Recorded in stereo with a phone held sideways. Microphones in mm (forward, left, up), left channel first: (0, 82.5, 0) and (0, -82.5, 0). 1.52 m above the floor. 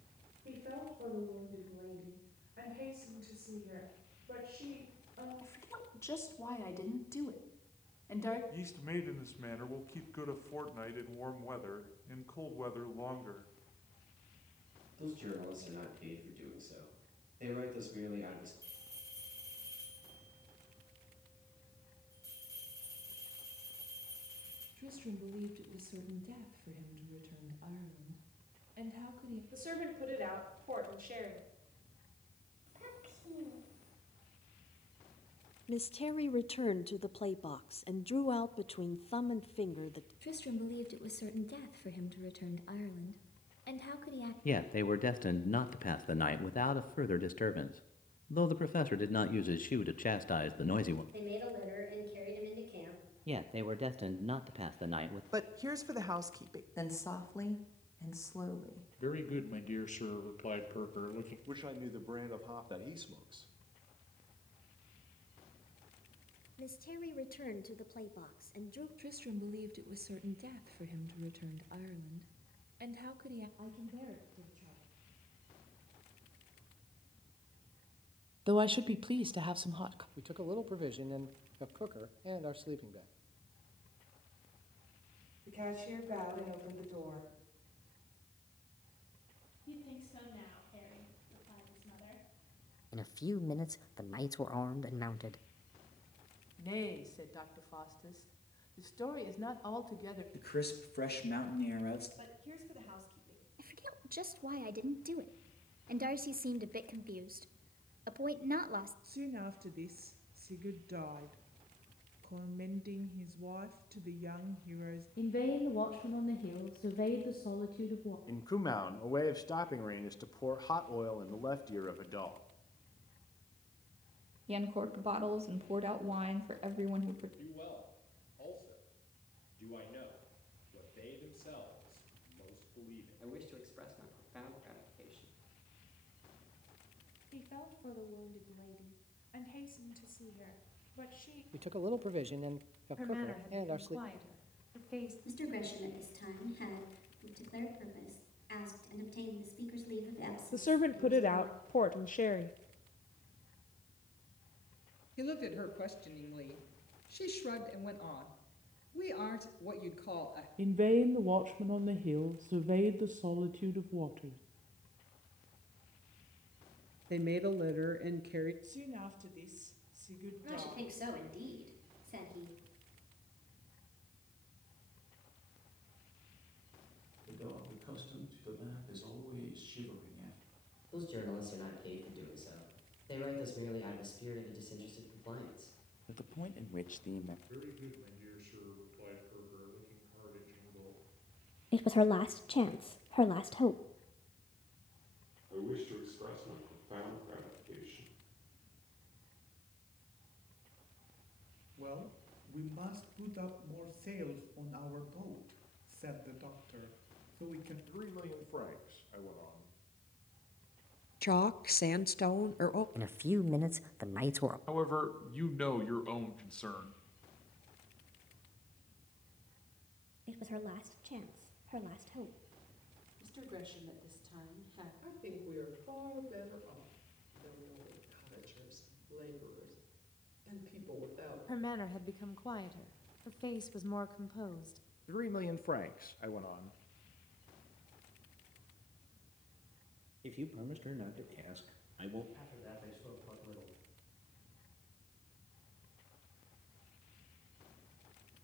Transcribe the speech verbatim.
He felt for the wounded lady and hastened to see her, but she, uh... Just why I didn't do it. And Dark... Yeast made in this manner will keep good a fortnight in warm weather, in cold weather longer. Those journalists are not paid for doing so. They write this merely out of his... Tristram believed it was certain death for him to return to Ireland. And how could he... The servant put it out, poured and shared it. How cute. Miss Terry returned to the play box and drew out between thumb and finger the... Tristram believed it was certain death for him to return to Ireland. And how could he act... Yet they were destined not to pass the night without a further disturbance, though the professor did not use his shoe to chastise the noisy one. They made a litter and carried him into camp. Yet they were destined not to pass the night with... But here's for the housekeeping. Then softly and slowly. Very good, my dear sir, replied Perker, looking... Wish I knew the brand of hop that he smokes. Miss Terry returned to the play box and drew... Tristram believed it was certain death for him to return to Ireland. And how could he... I can bear it for the trouble. Though I should be pleased to have some hot... We took a little provision and a cooker and our sleeping bag. The cashier bowed and opened the door. You think so now, Harry, replied his mother. In a few minutes, the knights were armed and mounted. Nay, said Doctor Faustus. The story is not altogether... The crisp, fresh mountain air outside. But here's for the housekeeping. I forget just why I didn't do it. And Darcy seemed a bit confused. A point not lost. Soon after this, Sigurd died, commending his wife to the young heroes. In vain the watchman on the hill surveyed the solitude of water. In Kumaun, a way of stopping rain is to pour hot oil in the left ear of a dog. He uncorked bottles and poured out wine for everyone who... Do well. Also, do I know what they themselves most believe in? I wish to express my profound gratification. He felt for the wounded lady and hastened to see her, but she... We took a little provision and a her cooker and our sleep. Quieter. Her face... Mister Gresham at this time had, with declared purpose, asked and obtained the speaker's leave of absence. The servant put it out, port and sherry. He looked at her questioningly. She shrugged and went on. We aren't what you'd call a... In vain the watchman on the hill surveyed the solitude of waters. They made a litter and carried... Soon after this, Sigurd died. I should think so indeed, said he. The dog, accustomed to the lap, is always shivering after. Those journalists are not paid for doing so. They write this merely out of a spirit of disinterested compliance. At the point in which the... Very good, my dear sir, replied Perker, looking hard at Jingle. It was her last chance, her last hope. I wish to express my profound gratification. Well, we must put up more sails on our boat, said the doctor, so we can... Three million francs, I went on. Chalk, sandstone, or oh. In a few minutes, the knights were... However, you know your own concern. It was her last chance, her last hope. Mister Gresham at this time had... I think we are far better off than lowly cottagers, laborers, and people without... Her manner had become quieter. Her face was more composed. Three million francs, I went on. If you promised her not to ask, I will... After that, they spoke but little.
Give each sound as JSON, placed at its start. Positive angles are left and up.
{"t": 0.5, "sound": "a woman speaking", "side_deg": -85, "distance_m": 5.0}
{"t": 5.4, "sound": "a woman speaking", "side_deg": 15, "distance_m": 3.0}
{"t": 8.5, "sound": "a man speaking", "side_deg": 15, "distance_m": 1.7}
{"t": 15.0, "sound": "a man speaking", "side_deg": -55, "distance_m": 8.0}
{"t": 18.6, "sound": "a bell", "side_deg": 20, "distance_m": 6.0}
{"t": 24.8, "sound": "a woman speaking", "side_deg": -60, "distance_m": 2.0}
{"t": 29.5, "sound": "a woman speaking", "side_deg": -55, "distance_m": 4.5}
{"t": 32.7, "sound": "a child speaking", "side_deg": -50, "distance_m": 5.5}
{"t": 35.7, "sound": "a woman speaking", "side_deg": 35, "distance_m": 0.6}
{"t": 40.2, "sound": "a woman speaking", "side_deg": 85, "distance_m": 1.6}
{"t": 44.5, "sound": "a man speaking", "side_deg": 55, "distance_m": 0.7}
{"t": 51.1, "sound": "a woman speaking", "side_deg": -85, "distance_m": 7.0}
{"t": 53.3, "sound": "a man speaking", "side_deg": -40, "distance_m": 0.7}
{"t": 55.3, "sound": "a woman speaking", "side_deg": -20, "distance_m": 1.1}
{"t": 56.8, "sound": "a woman speaking", "side_deg": 15, "distance_m": 2.0}
{"t": 59.0, "sound": "a man speaking", "side_deg": 45, "distance_m": 1.6}
{"t": 61.5, "sound": "a man speaking", "side_deg": -30, "distance_m": 2.0}
{"t": 66.6, "sound": "a woman speaking", "side_deg": 60, "distance_m": 1.3}
{"t": 69.0, "sound": "a woman speaking", "side_deg": -70, "distance_m": 1.0}
{"t": 73.6, "sound": "a woman speaking", "side_deg": -50, "distance_m": 2.0}
{"t": 78.5, "sound": "a woman speaking", "side_deg": -30, "distance_m": 0.8}
{"t": 80.2, "sound": "a man speaking", "side_deg": -30, "distance_m": 0.7}
{"t": 85.5, "sound": "a woman speaking", "side_deg": -55, "distance_m": 4.5}
{"t": 89.7, "sound": "a woman speaking", "side_deg": 30, "distance_m": 4.5}
{"t": 92.9, "sound": "a man speaking", "side_deg": 20, "distance_m": 0.6}
{"t": 96.6, "sound": "a woman speaking", "side_deg": 20, "distance_m": 2.0}
{"t": 100.3, "sound": "a man speaking", "side_deg": 75, "distance_m": 2.5}
{"t": 102.2, "sound": "a woman speaking", "side_deg": -45, "distance_m": 4.0}
{"t": 103.6, "sound": "a woman speaking", "side_deg": -60, "distance_m": 0.9}
{"t": 109.0, "sound": "a woman speaking", "side_deg": -70, "distance_m": 0.8}
{"t": 115.2, "sound": "a woman speaking", "side_deg": 65, "distance_m": 1.8}
{"t": 118.3, "sound": "a man speaking", "side_deg": 25, "distance_m": 1.0}
{"t": 124.5, "sound": "a woman speaking", "side_deg": -40, "distance_m": 1.6}
{"t": 127.4, "sound": "a man speaking", "side_deg": 60, "distance_m": 2.5}
{"t": 133.2, "sound": "a man speaking", "side_deg": -5, "distance_m": 3.0}
{"t": 137.3, "sound": "a woman speaking", "side_deg": 55, "distance_m": 2.5}
{"t": 141.5, "sound": "a man speaking", "side_deg": -40, "distance_m": 0.5}
{"t": 143.0, "sound": "a woman speaking", "side_deg": -5, "distance_m": 3.0}
{"t": 145.2, "sound": "a woman speaking", "side_deg": 80, "distance_m": 5.0}
{"t": 150.5, "sound": "a woman speaking", "side_deg": 55, "distance_m": 0.6}
{"t": 155.2, "sound": "a woman speaking", "side_deg": 70, "distance_m": 2.0}
{"t": 160.6, "sound": "a woman speaking", "side_deg": -50, "distance_m": 0.7}
{"t": 167.1, "sound": "a woman speaking", "side_deg": -80, "distance_m": 0.6}
{"t": 168.6, "sound": "a woman speaking", "side_deg": -45, "distance_m": 2.0}
{"t": 170.4, "sound": "a woman speaking", "side_deg": -60, "distance_m": 4.5}
{"t": 177.3, "sound": "a man speaking", "side_deg": -25, "distance_m": 7.0}
{"t": 180.9, "sound": "a man speaking", "side_deg": 30, "distance_m": 5.5}
{"t": 186.1, "sound": "a man speaking", "side_deg": 50, "distance_m": 0.8}
{"t": 187.5, "sound": "a man speaking", "side_deg": -85, "distance_m": 4.5}
{"t": 191.7, "sound": "a woman speaking", "side_deg": 35, "distance_m": 0.6}
{"t": 195.5, "sound": "a man speaking", "side_deg": -35, "distance_m": 5.5}
{"t": 201.8, "sound": "a man speaking", "side_deg": -60, "distance_m": 2.5}
{"t": 207.9, "sound": "a man speaking", "side_deg": 55, "distance_m": 2.0}
{"t": 211.2, "sound": "a woman speaking", "side_deg": 65, "distance_m": 0.6}
{"t": 212.9, "sound": "a man speaking", "side_deg": -15, "distance_m": 0.6}
{"t": 214.7, "sound": "a man speaking", "side_deg": 5, "distance_m": 1.6}
{"t": 220.3, "sound": "a woman speaking", "side_deg": -50, "distance_m": 0.9}
{"t": 223.2, "sound": "a woman speaking", "side_deg": -30, "distance_m": 4.0}
{"t": 225.0, "sound": "a woman speaking", "side_deg": -55, "distance_m": 5.5}
{"t": 231.5, "sound": "a woman speaking", "side_deg": 25, "distance_m": 1.1}
{"t": 235.1, "sound": "a man speaking", "side_deg": 60, "distance_m": 0.7}
{"t": 240.2, "sound": "a man speaking", "side_deg": -40, "distance_m": 1.3}
{"t": 242.3, "sound": "a man speaking", "side_deg": 5, "distance_m": 6.5}